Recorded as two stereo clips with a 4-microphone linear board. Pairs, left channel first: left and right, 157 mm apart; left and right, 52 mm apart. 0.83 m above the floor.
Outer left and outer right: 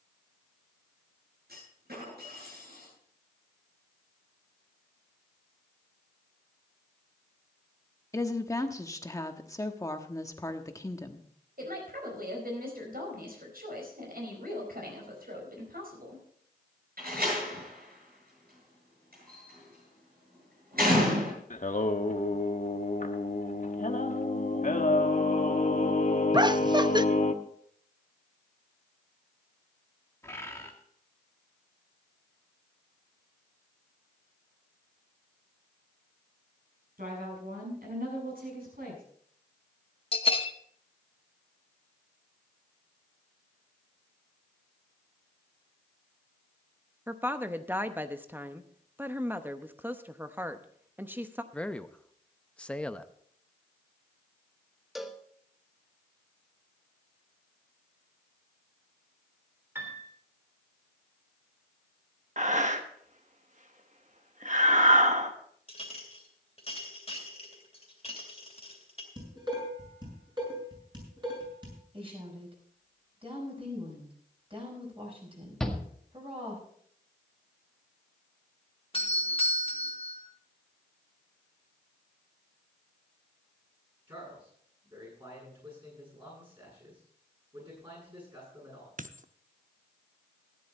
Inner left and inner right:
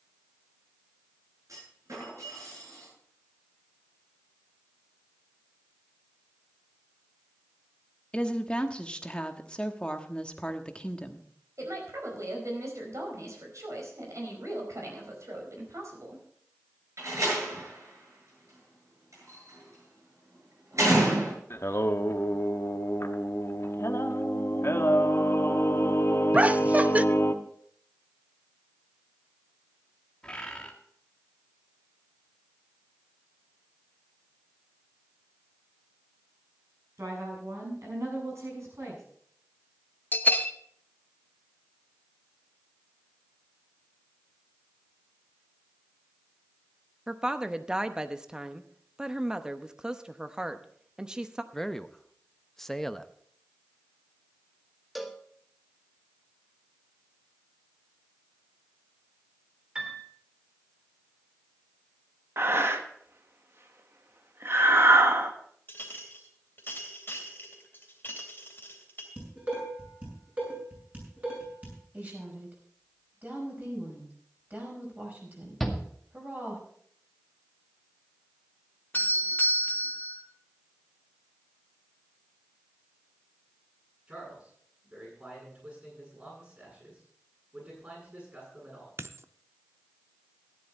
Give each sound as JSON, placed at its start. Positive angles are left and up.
{"t": 1.5, "sound": "a clunk", "side_deg": -85, "distance_m": 10.0}
{"t": 8.1, "sound": "a woman speaking", "side_deg": 20, "distance_m": 1.1}
{"t": 11.6, "sound": "a woman speaking", "side_deg": -70, "distance_m": 4.5}
{"t": 17.0, "sound": "a door slam", "side_deg": -75, "distance_m": 8.0}
{"t": 21.5, "sound": "singing", "side_deg": 55, "distance_m": 1.0}
{"t": 26.3, "sound": "laughter", "side_deg": -30, "distance_m": 0.6}
{"t": 30.2, "sound": "a bird", "side_deg": 15, "distance_m": 1.5}
{"t": 37.0, "sound": "a woman speaking", "side_deg": -65, "distance_m": 6.0}
{"t": 40.1, "sound": "a bell", "side_deg": 35, "distance_m": 0.8}
{"t": 47.1, "sound": "a woman speaking", "side_deg": -15, "distance_m": 0.8}
{"t": 51.5, "sound": "a man speaking", "side_deg": 5, "distance_m": 0.6}
{"t": 55.0, "sound": "a cowbell", "side_deg": 0, "distance_m": 0.9}
{"t": 59.8, "sound": "a piano", "side_deg": -15, "distance_m": 3.0}
{"t": 62.4, "sound": "breathing", "side_deg": -50, "distance_m": 1.2}
{"t": 65.7, "sound": "a clink", "side_deg": 40, "distance_m": 2.5}
{"t": 69.2, "sound": "dishes clattering", "side_deg": -30, "distance_m": 6.5}
{"t": 71.9, "sound": "a woman speaking", "side_deg": -35, "distance_m": 5.5}
{"t": 75.6, "sound": "a shout", "side_deg": 5, "distance_m": 1.8}
{"t": 78.9, "sound": "a doorbell", "side_deg": 35, "distance_m": 1.8}
{"t": 84.1, "sound": "a man speaking", "side_deg": -30, "distance_m": 9.0}
{"t": 89.0, "sound": "a dropped coin", "side_deg": -55, "distance_m": 0.6}